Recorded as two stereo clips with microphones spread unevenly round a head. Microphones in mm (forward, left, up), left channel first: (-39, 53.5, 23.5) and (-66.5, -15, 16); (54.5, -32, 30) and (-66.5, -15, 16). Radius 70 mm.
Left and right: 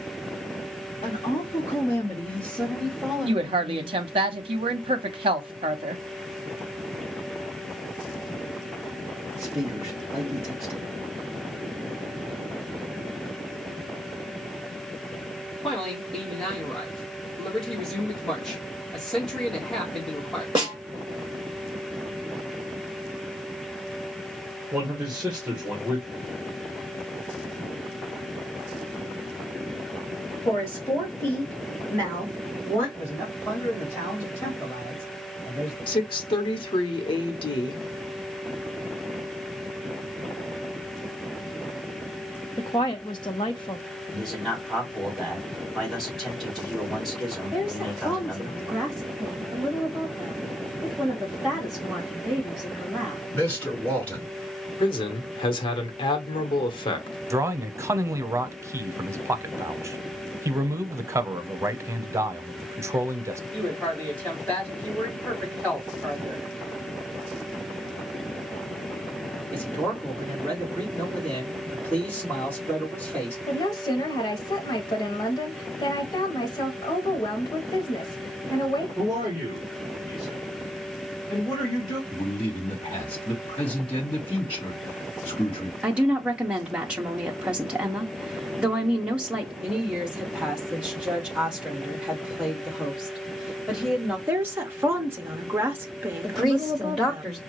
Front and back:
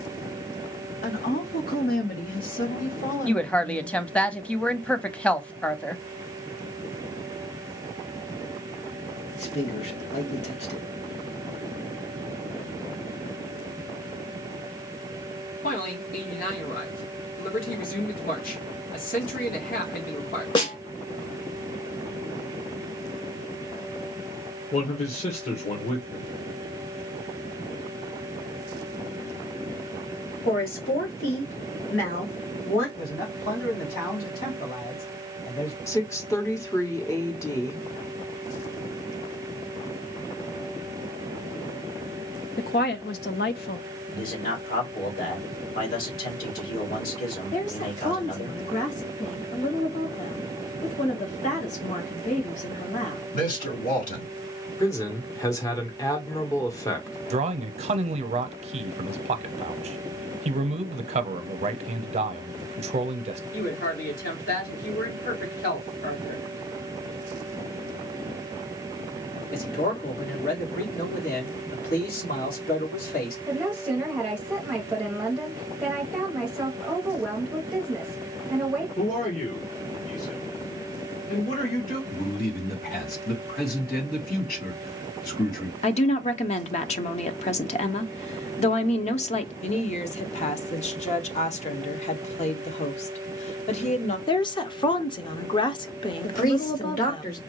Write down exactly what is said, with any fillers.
An awful calamity has suddenly fallen. You would hardly attempt that if you were in perfect health, Arthur. His fingers lightly touched it. Finally, eighty-nine arrived. Liberty resumed its march. A century and a half had been required. One of his sisters went with him. For his four feet, mouth, one... There's enough plunder in the towns to tempt the lads. And there's six thirty-three A D. The quiet was delightful. It is it not probable that, by thus attempting to heal one schism, there's that clumsy, grassy thing a little above them, with one of the fattest wanton babies in her lap. Mister Walton. Prison has had an admirable effect. Drawing a cunningly wrought key from his pocket pouch, he removed the cover of the right-hand dial of the controlling desk. You would hardly attempt that if you were in perfect health, Arthur. Isidore opened and read the brief note within. A pleased smile spread over his face. But no sooner had I set my foot in London than I found myself overwhelmed with business and away. Who are you? He said. And what are you doing? We live in the past, the present, and the future. Scrooge. I do not recommend matrimony at present to Emma, though I mean no slight. Many years had passed since Judge Ostrander had played the host, but he had not. There sat Phronsie on a grassy bank. The priests and doctors.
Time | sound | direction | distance
1.0 | a woman speaking | 25° left | 1.2 m
3.2 | a woman speaking | 85° right | 0.7 m
9.3 | a man speaking | 40° right | 2.5 m
15.6 | a man speaking | 15° right | 1.5 m
20.6 | a snare drum | 50° right | 1.9 m
24.7 | a man speaking | 40° right | 1.2 m
30.4 | a woman speaking | 5° right | 2.5 m
33.0 | a man speaking | straight ahead | 2.5 m
35.9 | a woman speaking | 65° left | 0.9 m
42.6 | a woman speaking | 10° left | 0.7 m
44.1 | a man speaking | 20° right | 3 m
47.5 | a woman speaking | 35° right | 1.8 m
53.3 | a man speaking | 10° right | 4 m
54.8 | a man speaking | 60° left | 1.0 m
57.3 | a man speaking | 160° right | 0.8 m
63.5 | a woman speaking | 10° right | 3 m
69.5 | a man speaking | 5° right | 1.9 m
73.5 | a woman speaking | 95° left | 0.9 m
79.0 | a man speaking | 25° right | 1.6 m
82.1 | a man speaking | 20° left | 1.6 m
85.8 | a woman speaking | 40° right | 0.8 m
89.6 | a woman speaking | 35° right | 0.9 m
94.3 | a woman speaking | 60° right | 0.7 m
96.2 | a woman speaking | 25° right | 2.0 m